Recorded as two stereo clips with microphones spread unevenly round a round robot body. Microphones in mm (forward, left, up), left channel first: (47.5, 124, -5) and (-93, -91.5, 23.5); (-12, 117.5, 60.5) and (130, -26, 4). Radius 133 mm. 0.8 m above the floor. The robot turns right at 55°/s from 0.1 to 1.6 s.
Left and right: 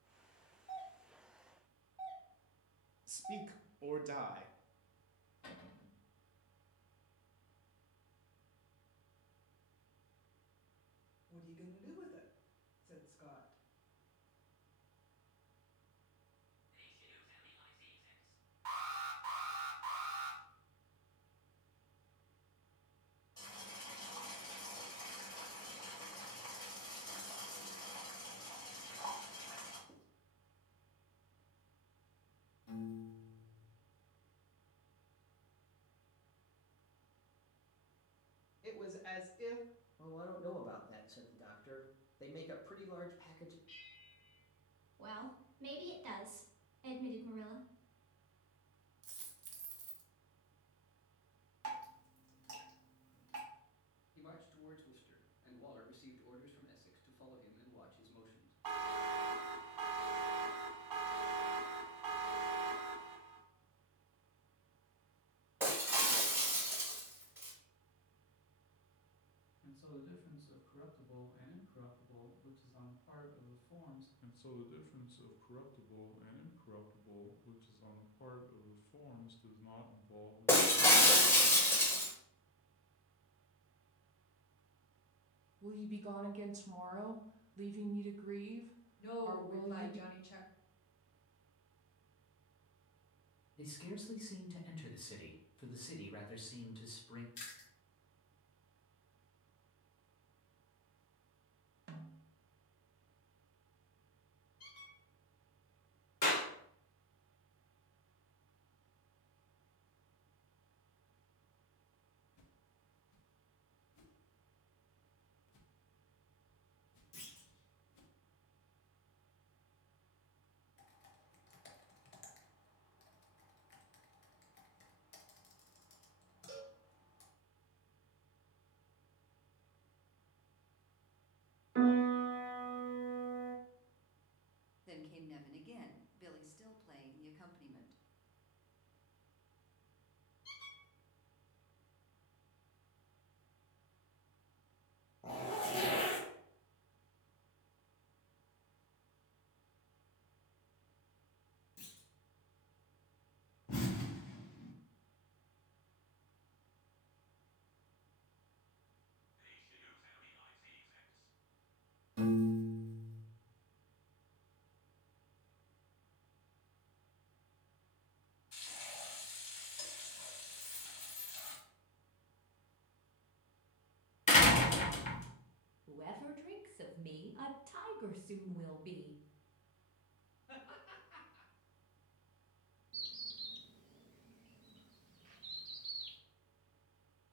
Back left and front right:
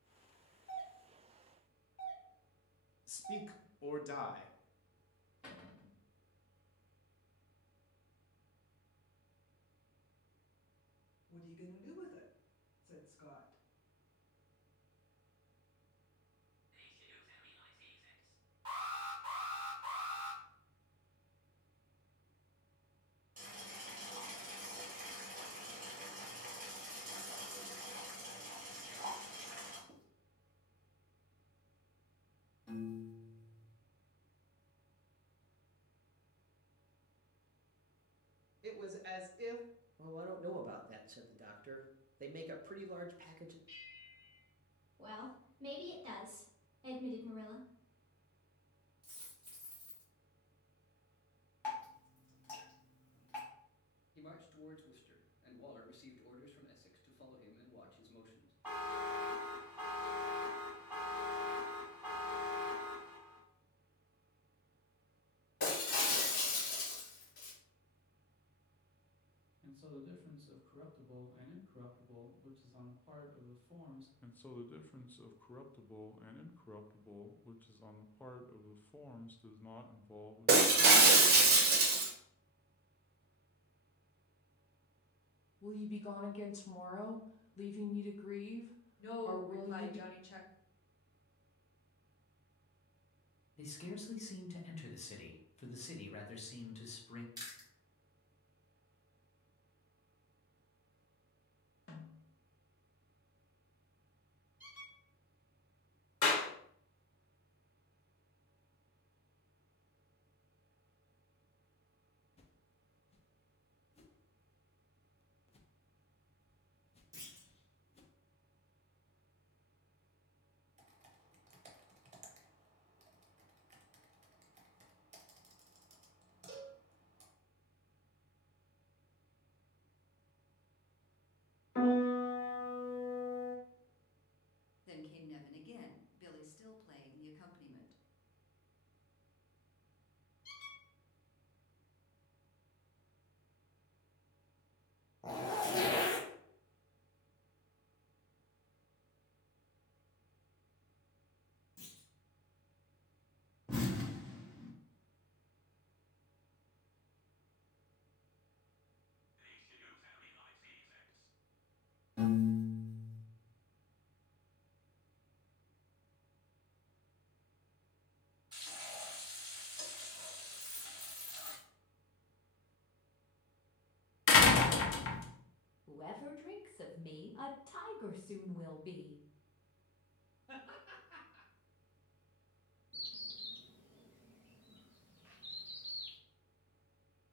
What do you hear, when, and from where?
0.7 s a doorbell: 110° left, 1.2 m; by 3.5 s 160° left, 1.2 m
3.1 s a man speaking: 175° left, 0.6 m
5.4 s a cupboard door: 35° left, 1.8 m
11.3 s a woman speaking: 120° left, 1.2 m
16.7 s whispering: 40° right, 1.0 m
18.6 s an alarm: 100° right, 0.9 m
23.4 s boiling: 15° right, 1.4 m
29.9 s writing: 15° right, 1.3 m
32.7 s a piano: 45° left, 1.4 m
38.6 s a woman speaking: 25° right, 0.9 m
40.0 s a man speaking: 15° right, 0.7 m
43.7 s a bell: 20° left, 1.9 m
45.0 s a woman speaking: 105° right, 0.9 m
49.0 s a dropped coin: 130° right, 0.6 m
51.6 s dripping: 130° right, 1.4 m
54.1 s a man speaking: 90° left, 1.3 m
58.6 s a buzzer: 120° right, 0.7 m
65.6 s breaking glass: 160° left, 1.0 m
69.6 s a man speaking: 10° left, 1.6 m
74.2 s a man speaking: 35° left, 0.6 m
80.5 s breaking glass: 30° right, 0.5 m
85.6 s a woman speaking: 170° right, 0.6 m
89.0 s a woman speaking: 100° left, 1.5 m
93.6 s a man speaking: 80° left, 1.0 m
97.4 s chewing: 30° left, 1.3 m
101.9 s a snare drum: 175° right, 0.6 m
104.6 s a squeak: 35° left, 2 m
106.2 s a clap: 110° left, 1.7 m
112.4 s a whoosh: 65° left, 0.6 m
117.1 s a clunk: 35° left, 1.3 m
120.8 s typing on a keyboard: 15° left, 0.6 m
126.5 s a cowbell: 65° right, 0.6 m
131.8 s a piano: 170° right, 0.9 m
134.9 s a woman speaking: 140° left, 0.8 m
140.4 s a squeak: 110° left, 1.4 m
145.2 s a zipper: 50° left, 0.7 m
151.8 s a clunk: 95° left, 0.7 m
153.7 s an explosion: 40° left, 1.9 m
159.4 s whispering: 5° right, 1.0 m
162.2 s a piano: 140° right, 0.8 m
168.5 s frying: 30° left, 1.8 m
170.6 s a dropped coin: 35° left, 1.8 m
174.3 s a door slam: 110° left, 0.8 m
175.9 s a woman speaking: 145° right, 0.6 m
180.5 s laughter: 30° left, 1.8 m
182.9 s a bird: 80° right, 0.6 m